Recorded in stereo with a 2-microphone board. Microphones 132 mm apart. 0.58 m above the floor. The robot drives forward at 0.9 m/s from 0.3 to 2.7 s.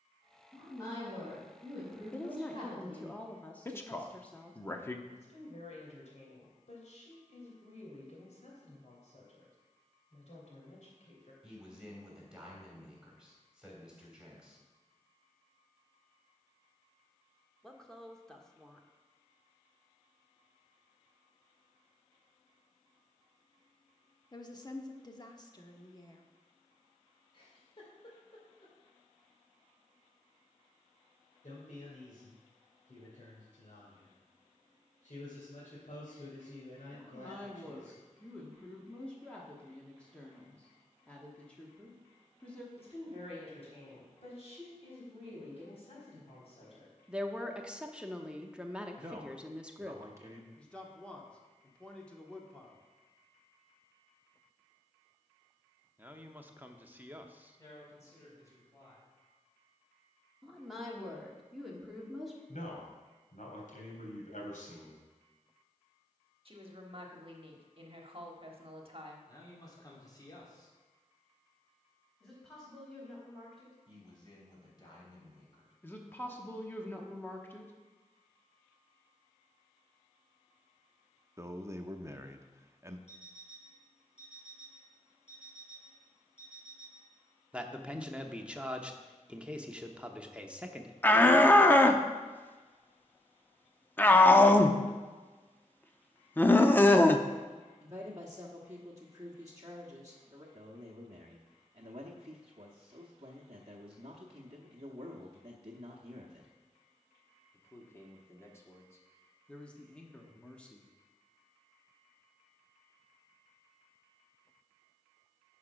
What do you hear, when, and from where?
0.5 s a woman speaking: 25° left (ahead or behind), 4.5 m; by 3.1 s 40° left (ahead or behind), 2.5 m
2.1 s a woman speaking: 15° left (ahead or behind), 0.6 m; by 4.6 s 10° left (ahead or behind), 0.7 m
3.6 s a man speaking: 20° left (ahead or behind), 0.7 m
5.1 s a woman speaking: 60° left (ahead or behind), 3 m
11.4 s a man speaking: 5° right (ahead or behind), 3 m
17.6 s a woman speaking: 5° left (ahead or behind), 1.1 m
24.3 s a woman speaking: 30° left (ahead or behind), 1.0 m
27.3 s a giggle: 45° left (ahead or behind), 2.5 m
31.4 s a man speaking: 65° left (ahead or behind), 2.5 m
36.9 s a woman speaking: 10° left (ahead or behind), 1.3 m
42.7 s a woman speaking: 50° left (ahead or behind), 4.5 m
47.1 s a woman speaking: 5° right (ahead or behind), 0.7 m
49.0 s a man speaking: 25° right (ahead or behind), 0.8 m
50.6 s a man speaking: 10° left (ahead or behind), 1.1 m
56.0 s a man speaking: 15° right (ahead or behind), 0.8 m
57.6 s a man speaking: 25° left (ahead or behind), 4 m
60.4 s a woman speaking: centre (ahead or behind), 1.5 m
62.5 s a man speaking: 80° left, 3 m
66.5 s a woman speaking: 45° right (ahead or behind), 1.3 m
69.3 s a man speaking: 30° left (ahead or behind), 1.8 m
72.2 s a woman speaking: 5° left (ahead or behind), 4 m
73.9 s a man speaking: 35° left (ahead or behind), 3.5 m
75.8 s a woman speaking: 15° left (ahead or behind), 1.1 m
81.4 s a man speaking: 20° right (ahead or behind), 0.6 m
83.1 s an alarm clock: 55° left (ahead or behind), 3 m
87.5 s a man speaking: 10° right (ahead or behind), 0.8 m
91.0 s a shout: 15° left (ahead or behind), 0.6 m
97.8 s a woman speaking: 20° right (ahead or behind), 1.3 m
100.5 s a man speaking: 45° right (ahead or behind), 0.9 m
107.5 s a man speaking: 20° left (ahead or behind), 1.4 m
109.5 s a man speaking: 10° left (ahead or behind), 1.1 m